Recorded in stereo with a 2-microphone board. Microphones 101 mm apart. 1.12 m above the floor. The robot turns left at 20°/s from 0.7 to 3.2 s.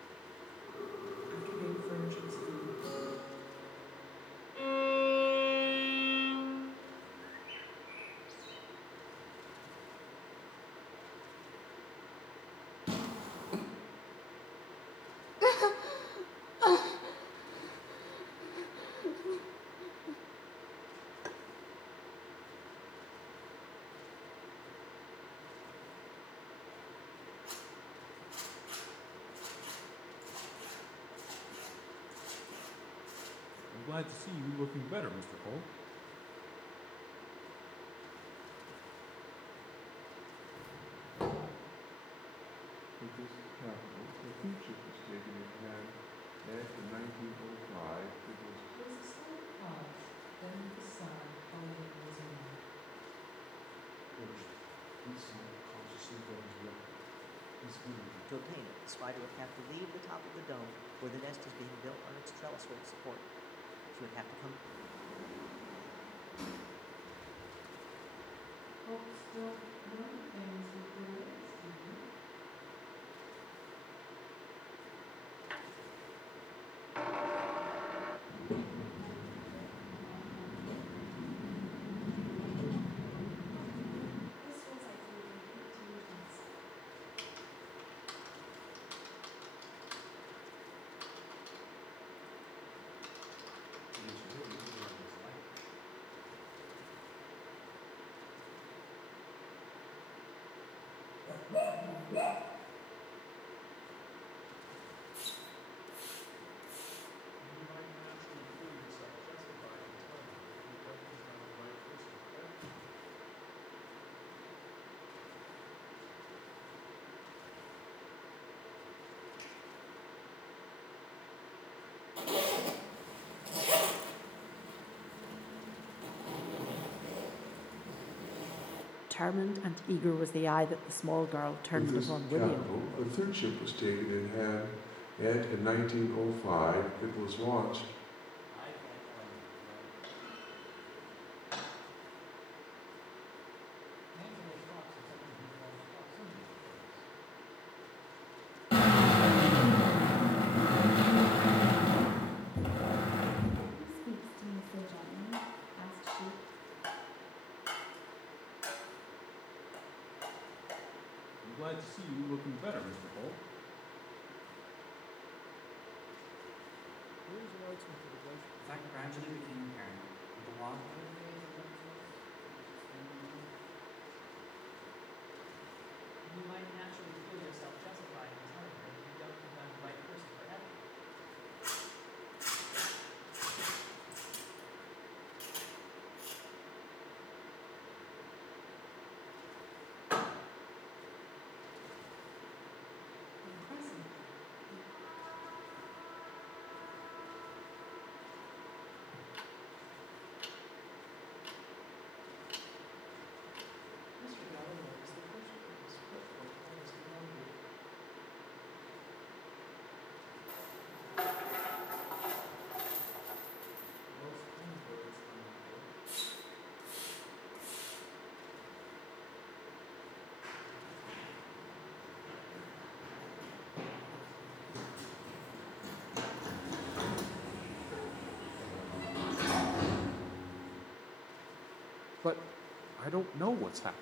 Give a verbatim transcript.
Activate furnishings food. Glad to see you looking better, Mister Cole. With this capital, the future was taken in hand after nineteen oh five. It was There was a slight pause, then the sign followed it was in. First, he saw consciously what was wrong. He's feeling To obtain it, the spider would have to leave the top of the dome where the nest is being built on its trellis work support. She would have to come. Hope still one things with the legs, Stephen. Determined and eager was the eye that the small girl turned upon William. Capital, a third ship was taken in hand, and in nineteen oh five it was launched. Glad to see you looking better, Mister Cole. The fact gradually became apparent that the water you might naturally feel yourself justified in telling her that you don't think I'm the right person for Evan. But I don't know what's happening.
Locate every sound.
1.3 s a woman speaking: 15° right (ahead or behind), 3 m; by 2.7 s 45° right (ahead or behind), 3 m
2.8 s a guitar: 60° left (ahead or behind), 2.5 m; by 4.4 s 55° left (ahead or behind), 2.5 m
4.5 s a violin: 20° left (ahead or behind), 3 m
7.2 s a bird: 45° right (ahead or behind), 1.9 m
12.9 s tearing paper: 75° right (ahead or behind), 2 m
15.4 s a gasp: 40° left (ahead or behind), 0.8 m
21.2 s tapping: 30° right (ahead or behind), 0.8 m
27.4 s a zipper: 70° right (ahead or behind), 3.5 m
33.7 s a man speaking: 20° right (ahead or behind), 0.8 m
40.6 s a doorbell: 5° left (ahead or behind), 4.5 m
43.0 s a man speaking: 25° right (ahead or behind), 1.5 m
48.7 s a woman speaking: 65° left (ahead or behind), 5 m
54.2 s a man speaking: 10° right (ahead or behind), 3 m
58.3 s a man speaking: 30° right (ahead or behind), 1.0 m
64.7 s a sliding door: 5° left (ahead or behind), 7 m
68.8 s a woman speaking: 25° left (ahead or behind), 8 m
75.5 s a squeak: 10° right (ahead or behind), 0.6 m
78.3 s a child speaking: 60° left (ahead or behind), 0.5 m
84.4 s a woman speaking: 40° left (ahead or behind), 7.5 m
87.2 s typing on a keyboard: 20° right (ahead or behind), 1.8 m
94.0 s a man speaking: 15° right (ahead or behind), 5 m
95.6 s a finger snap: 50° left (ahead or behind), 2.5 m
101.3 s a dog barking: 65° left (ahead or behind), 5 m
105.1 s a splash: 80° left, 1.4 m
107.4 s a man speaking: 40° left (ahead or behind), 4.5 m
112.6 s an explosion: 50° right (ahead or behind), 2.0 m
119.4 s a finger snap: 60° left (ahead or behind), 8 m
122.2 s a zipper: 65° right (ahead or behind), 1.3 m
129.1 s a woman speaking: 20° left (ahead or behind), 0.5 m
131.7 s a man speaking: 60° left (ahead or behind), 2.5 m
138.5 s a man speaking: 5° left (ahead or behind), 7.5 m
140.0 s a clunk: 25° left (ahead or behind), 5.5 m
144.1 s a man speaking: 25° right (ahead or behind), 7.5 m
148.7 s a drill: 70° left (ahead or behind), 3.5 m
153.8 s a woman speaking: 60° left (ahead or behind), 2.0 m
155.3 s tapping: 25° left (ahead or behind), 4 m
161.4 s a man speaking: centre (ahead or behind), 1.2 m
167.3 s a man speaking: 60° left (ahead or behind), 0.9 m
168.6 s a man speaking: 5° left (ahead or behind), 2.5 m
170.9 s a man speaking: 10° right (ahead or behind), 6.5 m
176.2 s a man speaking: 10° right (ahead or behind), 7 m
181.6 s a zipper: 30° left (ahead or behind), 6.5 m
184.3 s a camera shutter: 75° right (ahead or behind), 4 m
190.1 s a door slam: 20° right (ahead or behind), 2 m
193.4 s a woman speaking: 35° right (ahead or behind), 3.5 m
194.9 s a trumpet: 55° right (ahead or behind), 3.5 m
199.1 s ticking: 20° right (ahead or behind), 1.4 m
204.2 s a woman speaking: 40° right (ahead or behind), 3 m
210.5 s a rattle: 15° left (ahead or behind), 2.5 m
214.1 s a man speaking: 75° left (ahead or behind), 5.5 m
216.1 s a splash: 90° left, 3 m
220.4 s running footsteps: 10° right (ahead or behind), 5 m; by 227.3 s 45° right (ahead or behind), 1.8 m
226.4 s a sliding door: 30° left (ahead or behind), 5.5 m
232.2 s a man speaking: 40° right (ahead or behind), 0.6 m